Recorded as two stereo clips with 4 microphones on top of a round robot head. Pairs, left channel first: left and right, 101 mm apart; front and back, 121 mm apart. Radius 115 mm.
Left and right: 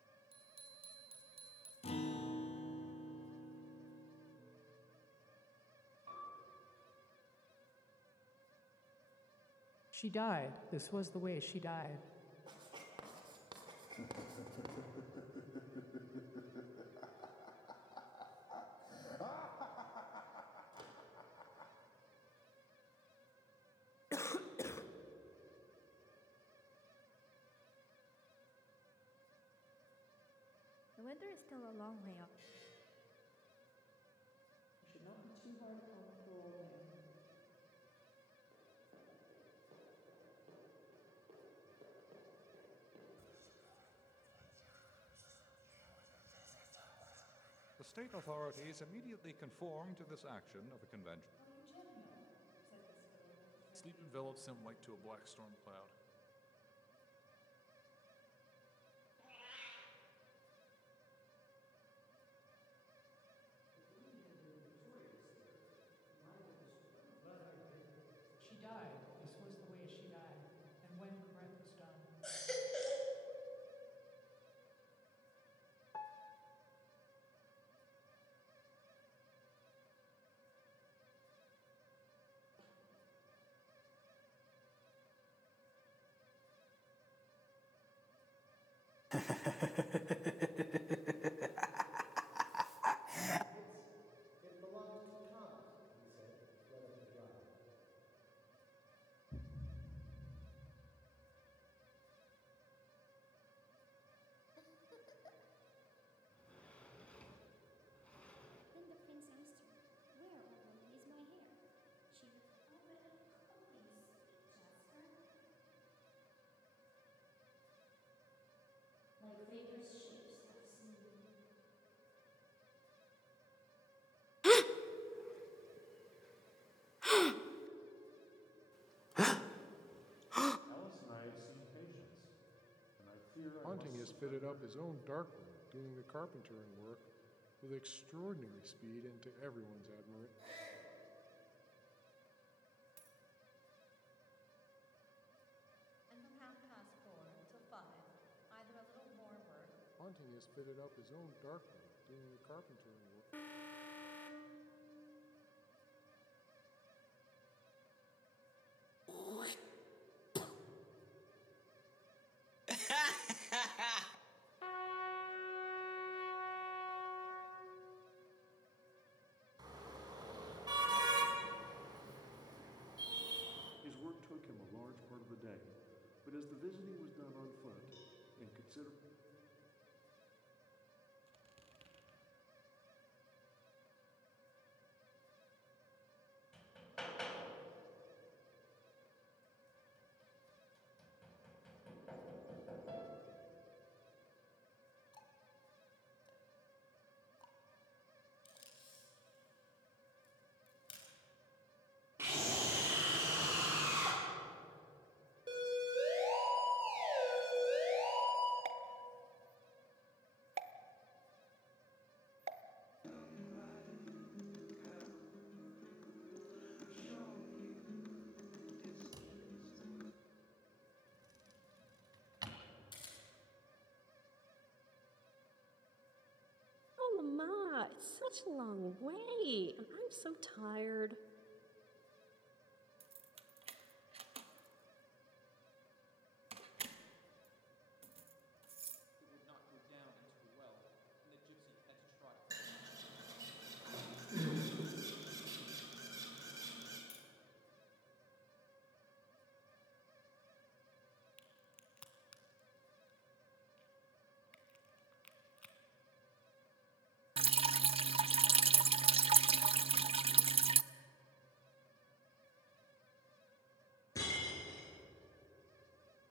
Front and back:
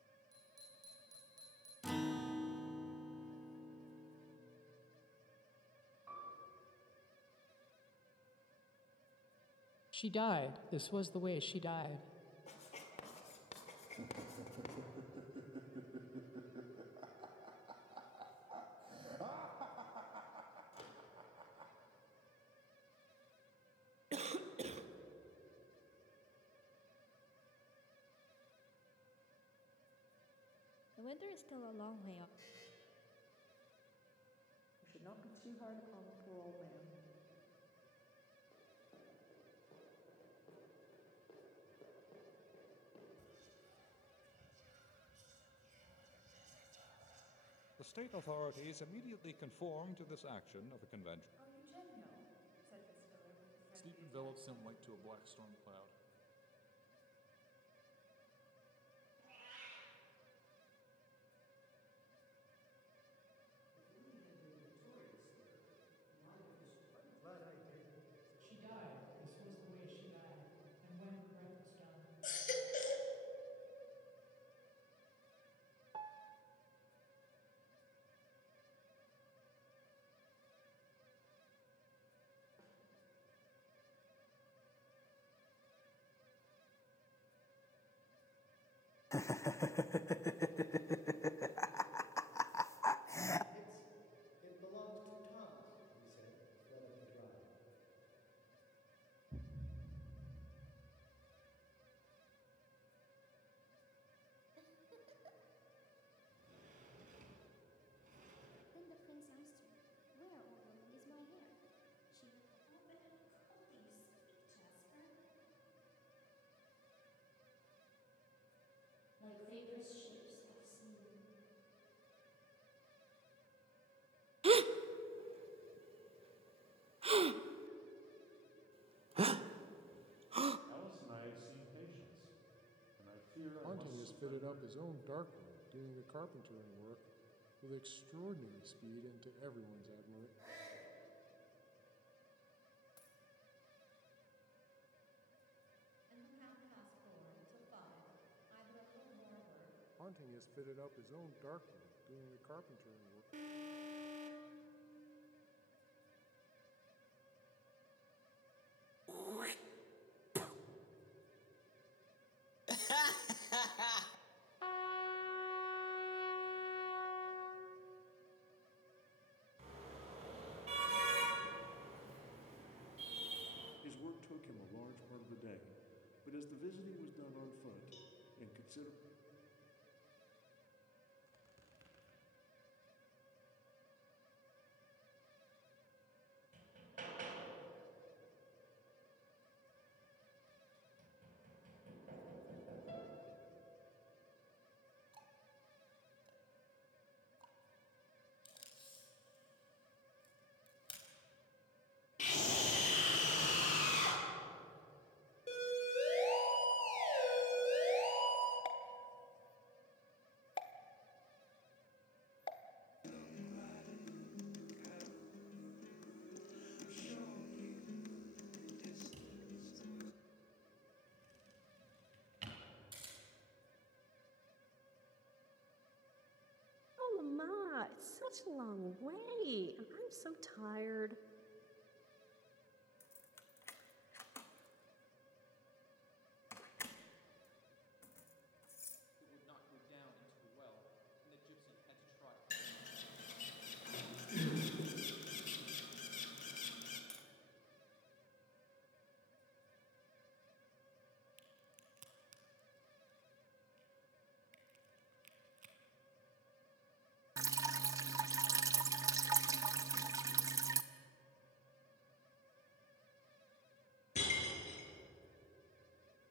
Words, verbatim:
She died. This was the way she died. The winter is still a long way off. You should not be too hard upon the poor old man. The state authorities immediately conformed to this action of the convention. Sleep envelops him like to a black storm cloud. She died. This was the way she died. And when her breath was done. It belongs to Tom, he said, let it dry. Then the prince asked her, "Where, old woman, is my hair?" She replied, "Oh, but I'm cold, sweet Jasper." Like vaporous ships I've seen. Alice and I have seen patience, and I fear Haunting has fitted up his own dark room, doing the carpentering work with extraordinary speed and to everyone's admiration. And from half past four until five, either a little more work. Haunting has fitted up his own dark room, doing the carpentering work. His work took him a large part of the day, but as the visiting was done on foot, and consider... It's such a long way, and I'm so tired. It would not go down into the well, and the gypsy had to try it.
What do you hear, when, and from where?
0.3 s a bicycle bell: 115° right, 5.5 m
1.8 s a guitar: 90° left, 1.9 m
6.1 s a piano: 105° right, 6.5 m
9.9 s a woman speaking: 30° left, 0.8 m
12.5 s writing: 40° right, 2 m
13.9 s laughter: 135° left, 1.8 m
20.7 s a microwave: 45° right, 3.5 m
24.1 s a cough: 150° left, 1.7 m
31.0 s a woman speaking: 20° left, 0.9 m
32.4 s a buzzer: 60° left, 7.5 m
34.8 s a woman speaking: 70° left, 2 m
38.5 s running footsteps: 70° right, 7.5 m; by 43.1 s 55° right, 9.5 m
43.2 s whispering: 155° right, 4 m
47.8 s a man speaking: straight ahead, 0.6 m
51.4 s a woman speaking: 105° left, 6 m
53.8 s a man speaking: straight behind, 1.1 m
59.2 s a cat meowing: 170° right, 4.5 m
63.7 s a man speaking: 10° left, 6.5 m
66.9 s a man speaking: 65° left, 5 m
68.4 s a woman speaking: 170° left, 6 m
72.2 s a baby crying: 5° left, 2.5 m
75.9 s a piano: 140° left, 0.7 m
82.6 s a snare drum: 115° right, 3.5 m
89.1 s laughter: 5° right, 0.8 m
93.5 s a man speaking: 15° right, 5 m
99.3 s a thud: 125° left, 1.7 m
104.6 s a giggle: 140° left, 1.5 m
106.3 s a sliding door: 170° left, 2.5 m
108.7 s a woman speaking: 60° right, 2.5 m
112.7 s a woman speaking: 15° left, 6.5 m
119.2 s a woman speaking: 20° left, 6.5 m
124.4 s a gasp: 175° left, 0.9 m
130.7 s a man speaking: 130° left, 2.5 m
133.6 s a man speaking: 165° right, 1.0 m
140.4 s a shout: 110° right, 9.5 m
143.0 s a dropped coin: 65° right, 1.0 m
146.1 s a woman speaking: 175° left, 4.5 m
150.0 s a man speaking: 115° left, 1.0 m
153.3 s an alarm: 160° left, 2 m
159.1 s throat clearing: 110° left, 1.3 m
162.7 s laughter: 10° right, 0.8 m
164.6 s a trumpet: 50° left, 1.7 m
169.6 s a car horn: 140° right, 4.5 m
173.8 s a man speaking: 10° right, 1.7 m
177.9 s a cowbell: 20° left, 4.5 m
181.3 s a squeak: 110° right, 1.7 m
186.5 s hammering: 175° left, 3.5 m
192.9 s a piano: 40° right, 3.5 m
195.1 s ticking: 130° left, 2.5 m
198.4 s tape being pulled: 45° left, 5.5 m
202.2 s a scream: 20° right, 2.5 m
205.5 s a siren: 45° right, 4.5 m; by 208.6 s 15° left, 5 m
208.7 s a pop: 60° right, 0.5 m
213.0 s a guitar: 10° left, 0.8 m
219.1 s a drawer: 140° right, 2.5 m
222.9 s a camera shutter: 130° left, 6.5 m
227.0 s a woman speaking: 125° right, 0.7 m
233.0 s keys jangling: 70° right, 1.0 m
239.2 s a man speaking: 50° right, 2.5 m
242.5 s a bird: 25° right, 2 m
247.1 s tapping: 85° left, 3 m
251.4 s a crack: 170° left, 2 m
257.4 s dripping: 115° right, 0.6 m
264.1 s breaking glass: 25° left, 4.5 m